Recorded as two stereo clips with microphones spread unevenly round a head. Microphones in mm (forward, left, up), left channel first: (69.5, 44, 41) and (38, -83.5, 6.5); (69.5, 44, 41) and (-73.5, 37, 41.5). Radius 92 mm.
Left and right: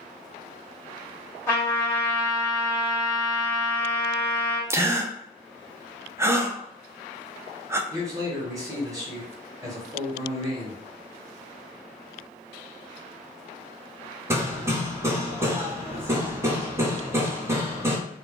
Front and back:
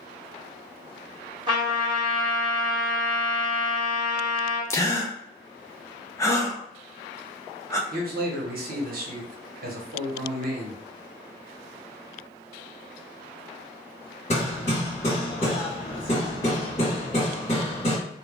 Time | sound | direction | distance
1.5 | a trumpet | 130° left | 1.2 m
4.7 | a gasp | 60° right | 0.5 m
7.9 | a man speaking | 170° right | 1.0 m
14.3 | hammering | 25° right | 1.3 m